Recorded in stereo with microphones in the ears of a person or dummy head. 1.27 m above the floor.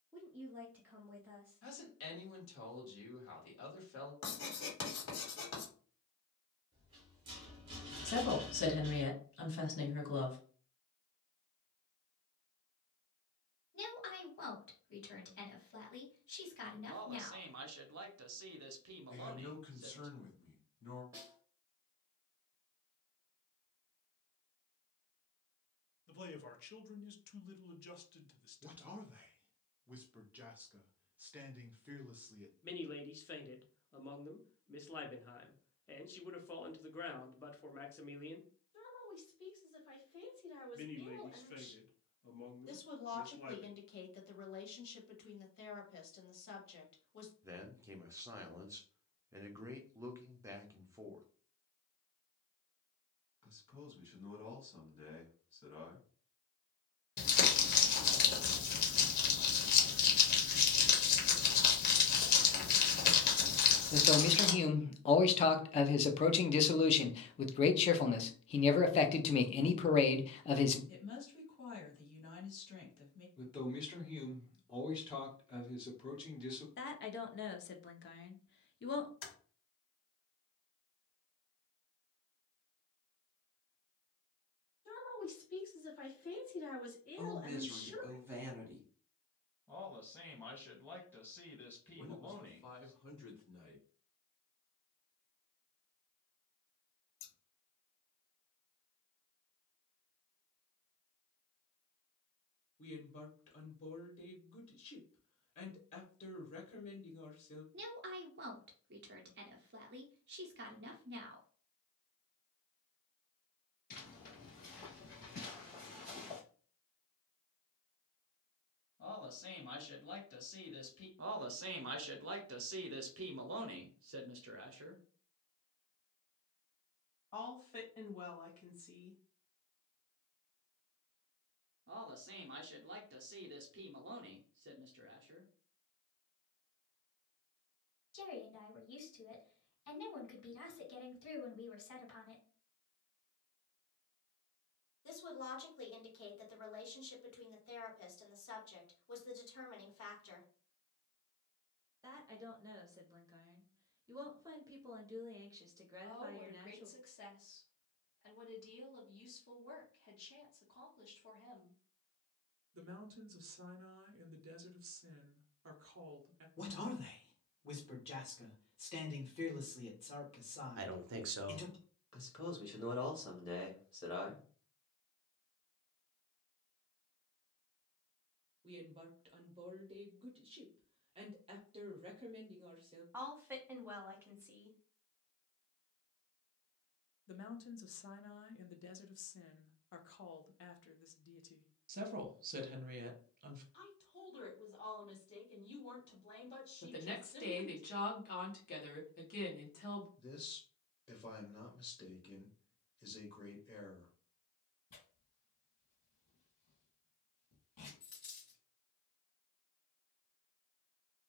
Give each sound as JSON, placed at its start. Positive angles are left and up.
{"t": 0.1, "sound": "a woman speaking", "side_deg": 0, "distance_m": 0.5}
{"t": 1.6, "sound": "a woman speaking", "side_deg": 75, "distance_m": 1.3}
{"t": 4.2, "sound": "writing", "side_deg": 80, "distance_m": 1.6}
{"t": 6.7, "sound": "a rattle", "side_deg": -25, "distance_m": 0.7}
{"t": 8.1, "sound": "a woman speaking", "side_deg": 75, "distance_m": 1.7}
{"t": 13.7, "sound": "a woman speaking", "side_deg": 60, "distance_m": 1.4}
{"t": 16.9, "sound": "a man speaking", "side_deg": -85, "distance_m": 0.6}
{"t": 19.1, "sound": "a man speaking", "side_deg": 30, "distance_m": 1.4}
{"t": 21.1, "sound": "a snare drum", "side_deg": -25, "distance_m": 0.8}
{"t": 26.1, "sound": "a man speaking", "side_deg": 50, "distance_m": 0.7}
{"t": 28.6, "sound": "a man speaking", "side_deg": -5, "distance_m": 0.6}
{"t": 32.6, "sound": "a man speaking", "side_deg": 15, "distance_m": 0.7}
{"t": 38.7, "sound": "a woman speaking", "side_deg": 35, "distance_m": 1.2}
{"t": 40.7, "sound": "a man speaking", "side_deg": 55, "distance_m": 1.3}
{"t": 42.7, "sound": "a woman speaking", "side_deg": 60, "distance_m": 1.2}
{"t": 47.4, "sound": "a man speaking", "side_deg": -10, "distance_m": 0.5}
{"t": 53.4, "sound": "a man speaking", "side_deg": 30, "distance_m": 1.6}
{"t": 57.2, "sound": "crumpling", "side_deg": 50, "distance_m": 1.1}
{"t": 63.9, "sound": "a man speaking", "side_deg": 35, "distance_m": 0.5}
{"t": 70.9, "sound": "a woman speaking", "side_deg": 85, "distance_m": 1.7}
{"t": 73.4, "sound": "a man speaking", "side_deg": 30, "distance_m": 0.9}
{"t": 76.8, "sound": "a woman speaking", "side_deg": 55, "distance_m": 0.6}
{"t": 79.2, "sound": "typing on a keyboard", "side_deg": 75, "distance_m": 1.7}
{"t": 84.8, "sound": "a woman speaking", "side_deg": 45, "distance_m": 1.5}
{"t": 87.2, "sound": "a woman speaking", "side_deg": -10, "distance_m": 1.0}
{"t": 89.7, "sound": "a man speaking", "side_deg": 10, "distance_m": 1.2}
{"t": 91.9, "sound": "a man speaking", "side_deg": 25, "distance_m": 1.3}
{"t": 97.2, "sound": "scissors", "side_deg": 65, "distance_m": 0.6}
{"t": 102.8, "sound": "a woman speaking", "side_deg": 40, "distance_m": 1.1}
{"t": 107.7, "sound": "a woman speaking", "side_deg": -50, "distance_m": 0.6}
{"t": 113.9, "sound": "footsteps", "side_deg": 40, "distance_m": 1.7}
{"t": 119.0, "sound": "a man speaking", "side_deg": 75, "distance_m": 1.7}
{"t": 121.2, "sound": "a man speaking", "side_deg": -65, "distance_m": 0.7}
{"t": 127.3, "sound": "a woman speaking", "side_deg": 40, "distance_m": 1.5}
{"t": 131.9, "sound": "a man speaking", "side_deg": -55, "distance_m": 0.6}
{"t": 138.1, "sound": "a woman speaking", "side_deg": 80, "distance_m": 1.7}
{"t": 145.1, "sound": "a woman speaking", "side_deg": 85, "distance_m": 1.4}
{"t": 152.0, "sound": "a woman speaking", "side_deg": -15, "distance_m": 0.7}
{"t": 156.0, "sound": "a woman speaking", "side_deg": 85, "distance_m": 1.2}
{"t": 162.7, "sound": "a woman speaking", "side_deg": -60, "distance_m": 0.6}
{"t": 166.6, "sound": "a man speaking", "side_deg": 35, "distance_m": 1.1}
{"t": 170.8, "sound": "a man speaking", "side_deg": -75, "distance_m": 0.6}
{"t": 172.1, "sound": "a man speaking", "side_deg": 30, "distance_m": 1.1}
{"t": 178.6, "sound": "a woman speaking", "side_deg": -25, "distance_m": 0.7}
{"t": 183.1, "sound": "a woman speaking", "side_deg": -10, "distance_m": 0.8}
{"t": 187.3, "sound": "a woman speaking", "side_deg": 65, "distance_m": 0.6}
{"t": 191.9, "sound": "a woman speaking", "side_deg": -45, "distance_m": 0.6}
{"t": 193.7, "sound": "a woman speaking", "side_deg": 30, "distance_m": 1.1}
{"t": 196.8, "sound": "a woman speaking", "side_deg": 50, "distance_m": 1.0}
{"t": 200.2, "sound": "a man speaking", "side_deg": 25, "distance_m": 1.1}
{"t": 204.9, "sound": "tearing paper", "side_deg": 35, "distance_m": 1.5}
{"t": 208.0, "sound": "a dropped coin", "side_deg": 35, "distance_m": 1.6}